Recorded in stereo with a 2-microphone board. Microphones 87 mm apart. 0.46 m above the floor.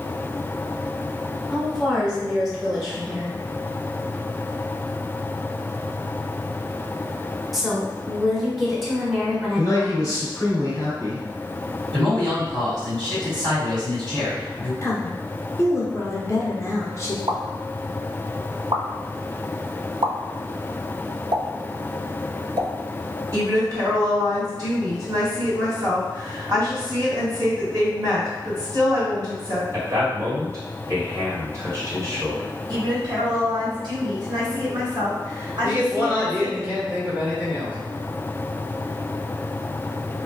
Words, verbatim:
How far is the nearest village from here? So, will you give it to Romare when I... Nike was supremely happy. De Morbihan paused and shifted sideways in his chair. Come, you look rather better now, should Even if parallel lines do meet, and I see it myself, I shall see it and say that they've met, but still I won't accept it. At that moment, a hand touched his shoulder. Even if parallel lines do meet, and I see it myself, I shall see it. It's one idea and you can't think of anything else.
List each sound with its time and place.
1.5 s a woman speaking: 5° right (ahead or behind), 1.5 m
7.5 s a woman speaking: centre (ahead or behind), 1.0 m
9.6 s a man speaking: 35° left (ahead or behind), 1.2 m
11.9 s a man speaking: 50° right (ahead or behind), 2.0 m
14.8 s a woman speaking: 35° left (ahead or behind), 0.8 m
17.3 s a pop: 70° right (ahead or behind), 0.6 m
23.3 s a woman speaking: 50° right (ahead or behind), 1.8 m
29.7 s a man speaking: 35° right (ahead or behind), 1.6 m
32.7 s a woman speaking: 55° right (ahead or behind), 1.9 m
35.6 s a man speaking: 20° right (ahead or behind), 1.7 m